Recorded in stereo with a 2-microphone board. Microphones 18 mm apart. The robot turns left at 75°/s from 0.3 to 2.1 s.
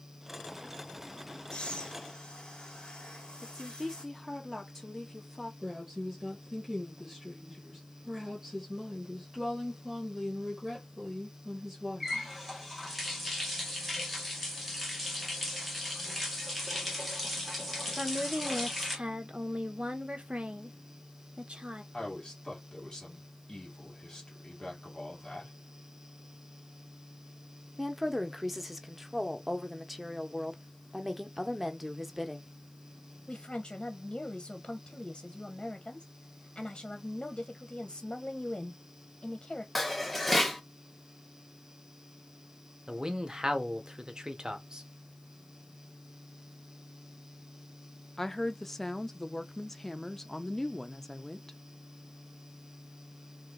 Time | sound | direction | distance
1.5 | breathing | 105° left | 1.8 m
3.4 | a woman speaking | 15° left (ahead or behind) | 2 m
5.6 | a woman speaking | 15° right (ahead or behind) | 1.8 m
12.0 | a running tap | centre (ahead or behind) | 1.4 m
18.0 | a woman speaking | 70° right (ahead or behind) | 0.8 m
21.9 | a man speaking | 35° left (ahead or behind) | 2.5 m
27.8 | a woman speaking | 5° right (ahead or behind) | 0.9 m
33.3 | a woman speaking | 55° left (ahead or behind) | 0.9 m
39.8 | dishes clattering | 5° left (ahead or behind) | 0.9 m
42.9 | a man speaking | 35° right (ahead or behind) | 0.9 m
48.2 | a woman speaking | 15° left (ahead or behind) | 0.6 m